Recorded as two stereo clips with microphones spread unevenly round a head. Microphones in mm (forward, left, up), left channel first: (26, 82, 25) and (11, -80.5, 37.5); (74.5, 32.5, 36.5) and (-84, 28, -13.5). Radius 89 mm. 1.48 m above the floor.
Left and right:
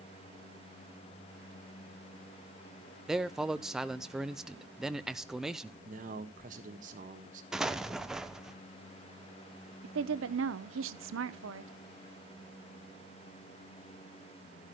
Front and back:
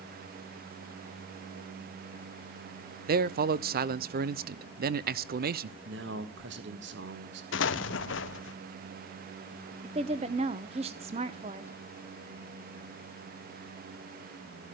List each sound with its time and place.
3.1 s a man speaking: 175° left, 0.6 m
5.8 s a man speaking: 145° right, 1.4 m
7.5 s an explosion: 10° right, 0.7 m
9.8 s a woman speaking: 115° right, 0.8 m